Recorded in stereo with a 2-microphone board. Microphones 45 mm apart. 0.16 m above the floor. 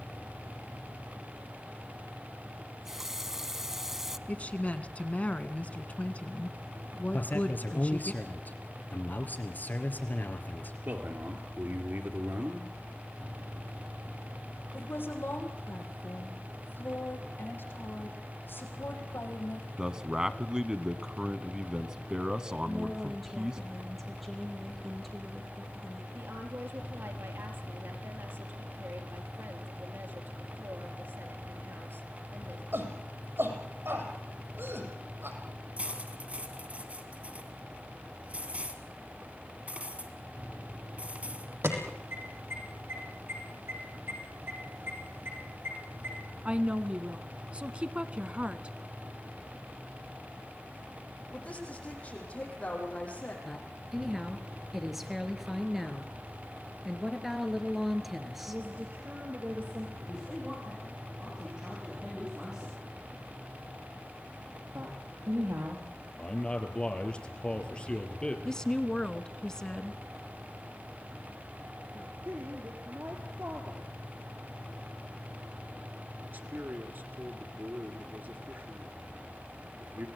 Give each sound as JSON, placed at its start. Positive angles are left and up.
{"t": 2.6, "sound": "a running tap", "side_deg": -10, "distance_m": 0.7}
{"t": 4.3, "sound": "a woman speaking", "side_deg": 35, "distance_m": 1.6}
{"t": 7.1, "sound": "a man speaking", "side_deg": 45, "distance_m": 3.0}
{"t": 10.8, "sound": "a man speaking", "side_deg": -55, "distance_m": 3.5}
{"t": 14.7, "sound": "a woman speaking", "side_deg": 55, "distance_m": 6.5}
{"t": 19.8, "sound": "a man speaking", "side_deg": -20, "distance_m": 1.0}
{"t": 22.6, "sound": "a woman speaking", "side_deg": 0, "distance_m": 4.0}
{"t": 26.1, "sound": "a woman speaking", "side_deg": -65, "distance_m": 4.0}
{"t": 32.7, "sound": "a shout", "side_deg": -65, "distance_m": 6.0}
{"t": 35.8, "sound": "cutlery clinking", "side_deg": -35, "distance_m": 2.5}
{"t": 41.6, "sound": "an alarm", "side_deg": -75, "distance_m": 4.0}
{"t": 46.5, "sound": "a woman speaking", "side_deg": -30, "distance_m": 1.2}
{"t": 51.3, "sound": "a woman speaking", "side_deg": 35, "distance_m": 7.5}
{"t": 53.5, "sound": "a woman speaking", "side_deg": -5, "distance_m": 3.0}
{"t": 58.5, "sound": "a woman speaking", "side_deg": -45, "distance_m": 3.5}
{"t": 60.0, "sound": "a man speaking", "side_deg": -15, "distance_m": 9.0}
{"t": 64.7, "sound": "a woman speaking", "side_deg": -75, "distance_m": 5.0}
{"t": 66.2, "sound": "a man speaking", "side_deg": 25, "distance_m": 3.5}
{"t": 68.5, "sound": "a woman speaking", "side_deg": 15, "distance_m": 1.4}
{"t": 71.9, "sound": "a woman speaking", "side_deg": -60, "distance_m": 4.0}
{"t": 76.3, "sound": "a man speaking", "side_deg": -50, "distance_m": 3.0}